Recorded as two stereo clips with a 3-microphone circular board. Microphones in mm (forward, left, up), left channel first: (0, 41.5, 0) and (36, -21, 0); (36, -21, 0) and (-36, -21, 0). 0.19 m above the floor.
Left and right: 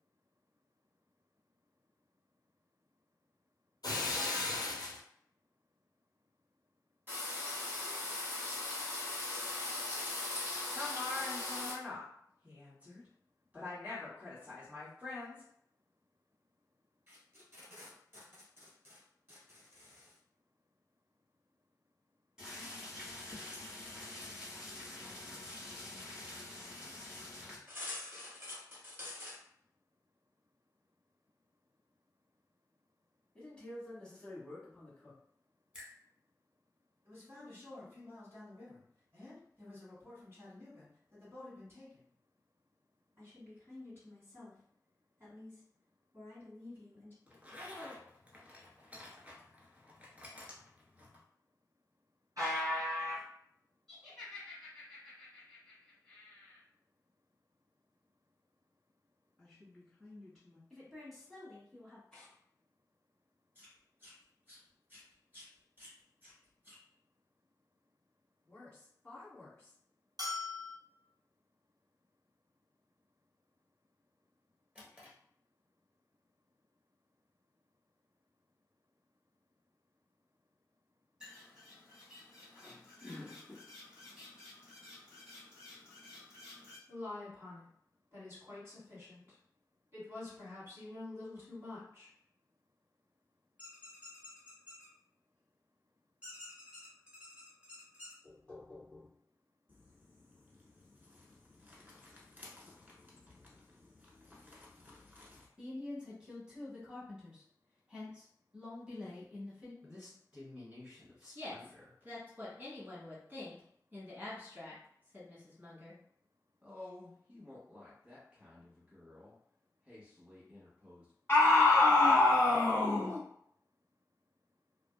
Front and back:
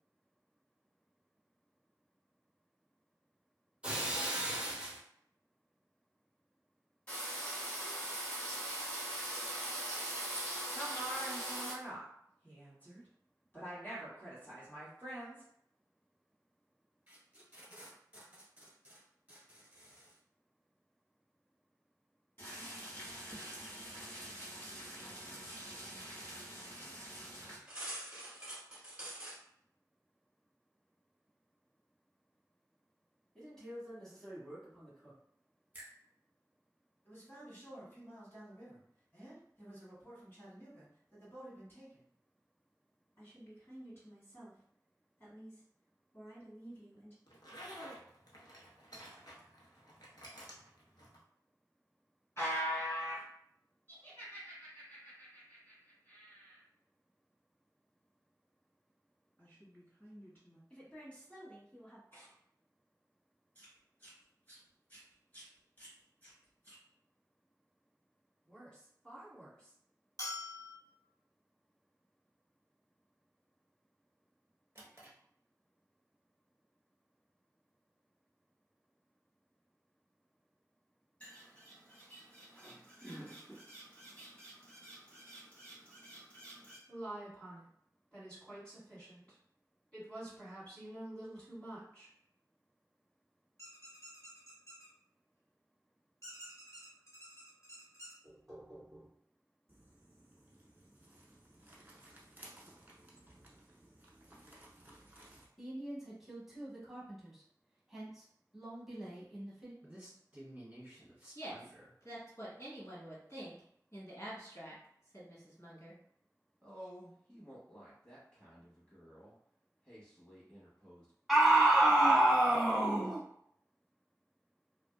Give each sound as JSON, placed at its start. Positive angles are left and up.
{"t": 3.8, "sound": "breaking glass", "azimuth_deg": 105, "distance_m": 0.7}
{"t": 7.1, "sound": "frying", "azimuth_deg": -50, "distance_m": 1.5}
{"t": 10.7, "sound": "a woman speaking", "azimuth_deg": -25, "distance_m": 1.7}
{"t": 17.1, "sound": "tape being pulled", "azimuth_deg": -115, "distance_m": 1.2}
{"t": 22.4, "sound": "boiling", "azimuth_deg": 10, "distance_m": 1.3}
{"t": 27.7, "sound": "cutlery clinking", "azimuth_deg": -110, "distance_m": 1.1}
{"t": 33.4, "sound": "a man speaking", "azimuth_deg": 70, "distance_m": 1.1}
{"t": 35.7, "sound": "a finger snap", "azimuth_deg": -125, "distance_m": 1.0}
{"t": 37.0, "sound": "a man speaking", "azimuth_deg": -30, "distance_m": 1.8}
{"t": 43.2, "sound": "a woman speaking", "azimuth_deg": -35, "distance_m": 2.0}
{"t": 47.3, "sound": "a zipper", "azimuth_deg": 10, "distance_m": 0.7}
{"t": 52.4, "sound": "a buzzer", "azimuth_deg": -45, "distance_m": 1.8}
{"t": 53.9, "sound": "laughter", "azimuth_deg": 35, "distance_m": 1.8}
{"t": 59.4, "sound": "a woman speaking", "azimuth_deg": 25, "distance_m": 1.9}
{"t": 60.7, "sound": "a woman speaking", "azimuth_deg": 35, "distance_m": 1.0}
{"t": 62.1, "sound": "tearing paper", "azimuth_deg": 35, "distance_m": 1.9}
{"t": 63.5, "sound": "chewing", "azimuth_deg": -30, "distance_m": 1.3}
{"t": 68.5, "sound": "a woman speaking", "azimuth_deg": 60, "distance_m": 1.6}
{"t": 70.2, "sound": "a bell", "azimuth_deg": -40, "distance_m": 1.2}
{"t": 74.8, "sound": "a drawer", "azimuth_deg": -130, "distance_m": 0.8}
{"t": 81.2, "sound": "a bird", "azimuth_deg": -10, "distance_m": 1.4}
{"t": 86.9, "sound": "a woman speaking", "azimuth_deg": -65, "distance_m": 1.9}
{"t": 93.6, "sound": "a squeak", "azimuth_deg": 5, "distance_m": 1.4}
{"t": 98.2, "sound": "knocking", "azimuth_deg": 85, "distance_m": 1.4}
{"t": 99.7, "sound": "crumpling", "azimuth_deg": -120, "distance_m": 0.7}
{"t": 105.6, "sound": "a woman speaking", "azimuth_deg": -100, "distance_m": 1.0}
{"t": 109.8, "sound": "a man speaking", "azimuth_deg": -120, "distance_m": 1.8}
{"t": 111.3, "sound": "a woman speaking", "azimuth_deg": -10, "distance_m": 1.4}
{"t": 116.6, "sound": "a woman speaking", "azimuth_deg": -40, "distance_m": 1.0}
{"t": 121.3, "sound": "a scream", "azimuth_deg": 95, "distance_m": 1.2}